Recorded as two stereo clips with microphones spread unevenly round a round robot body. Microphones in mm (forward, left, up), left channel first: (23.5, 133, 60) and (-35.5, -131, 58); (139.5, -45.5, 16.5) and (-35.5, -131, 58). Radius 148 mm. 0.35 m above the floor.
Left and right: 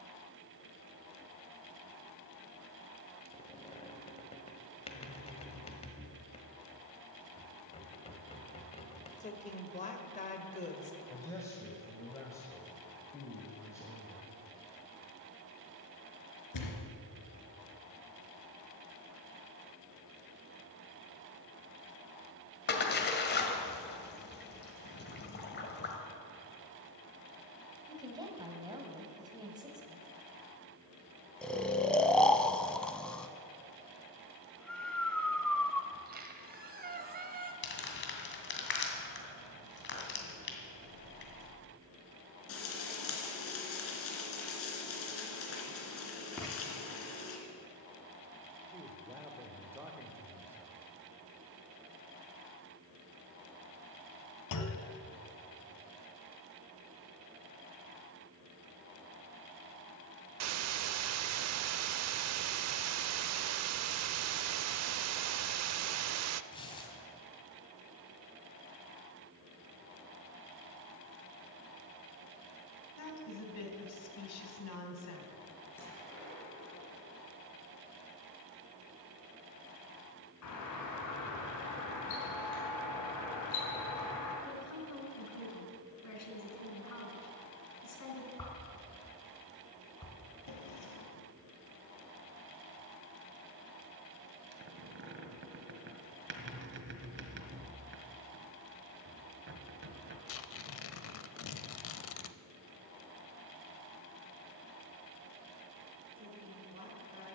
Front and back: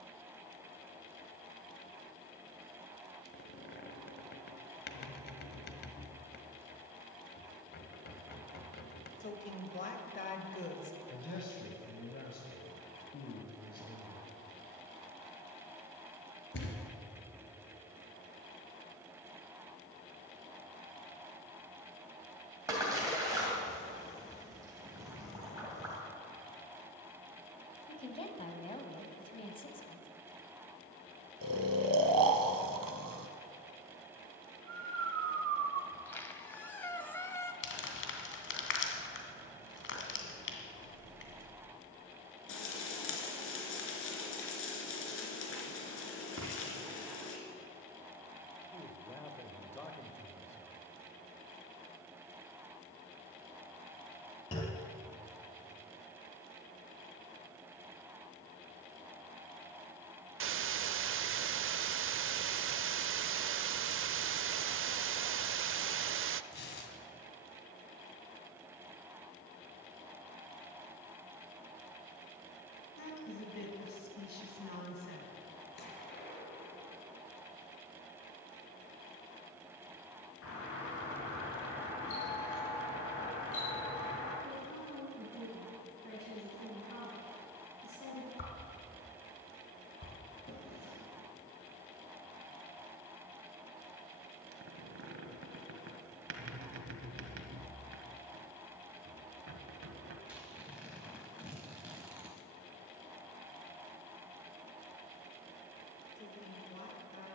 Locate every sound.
3.2 s a squeak: 10° left, 1.5 m
9.2 s a woman speaking: 20° left, 1.9 m
11.1 s a man speaking: straight ahead, 1.9 m
16.5 s a thud: 65° left, 3 m
22.7 s a splash: 125° left, 2.5 m
27.9 s a woman speaking: 30° right, 2 m
31.4 s snoring: 165° left, 0.6 m
35.9 s a squeak: 50° right, 1.4 m
37.6 s crumpling: 30° left, 2.5 m
42.5 s frying: 35° left, 3 m
46.4 s writing: 170° left, 3 m
48.7 s a man speaking: 25° right, 1.8 m
54.5 s a clunk: 100° left, 1.2 m
60.4 s a hiss: 125° right, 0.5 m
66.5 s tearing paper: 5° left, 2.5 m
73.0 s a woman speaking: 50° left, 3 m
75.8 s a gunshot: 5° right, 5 m
80.4 s a doorbell: 55° left, 5 m
84.4 s a woman speaking: 100° left, 4 m
88.4 s a whoosh: straight ahead, 3.5 m
90.5 s a drawer: 85° left, 2.5 m
94.5 s a squeak: 150° right, 1.5 m
100.3 s tearing paper: 120° left, 0.7 m
106.2 s a woman speaking: 30° right, 4.5 m